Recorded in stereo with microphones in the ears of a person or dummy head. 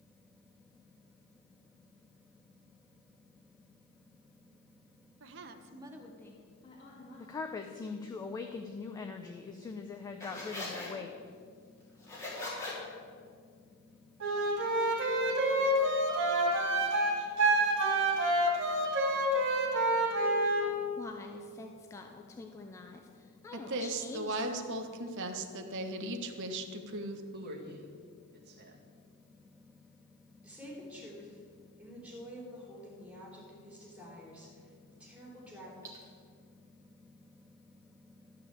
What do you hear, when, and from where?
5.2 s a woman speaking: 75° right (ahead or behind), 1.1 m; by 8.2 s 45° left (ahead or behind), 4 m
7.2 s a woman speaking: 20° left (ahead or behind), 0.6 m
10.2 s a zipper: 15° left (ahead or behind), 4 m
14.2 s a flute: 75° right (ahead or behind), 2.5 m
21.0 s a woman speaking: 20° left (ahead or behind), 0.8 m
23.5 s a woman speaking: 65° right (ahead or behind), 1.3 m
27.3 s a man speaking: 55° right (ahead or behind), 1.6 m
30.4 s a woman speaking: 5° right (ahead or behind), 4 m
35.8 s a splash: 15° right (ahead or behind), 2 m